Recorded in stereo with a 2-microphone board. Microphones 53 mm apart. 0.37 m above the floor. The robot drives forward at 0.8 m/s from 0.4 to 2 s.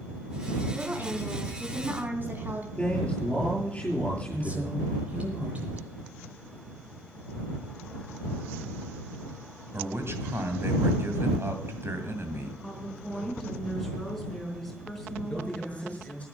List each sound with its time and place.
0.7 s a woman speaking: 35° right (ahead or behind), 4 m; by 2.7 s 40° right (ahead or behind), 3.5 m
2.8 s a man speaking: 25° left (ahead or behind), 7 m
4.3 s a woman speaking: 25° right (ahead or behind), 8 m
9.7 s a man speaking: 55° right (ahead or behind), 2 m
12.6 s a woman speaking: 5° left (ahead or behind), 4.5 m
15.3 s a man speaking: 25° left (ahead or behind), 7 m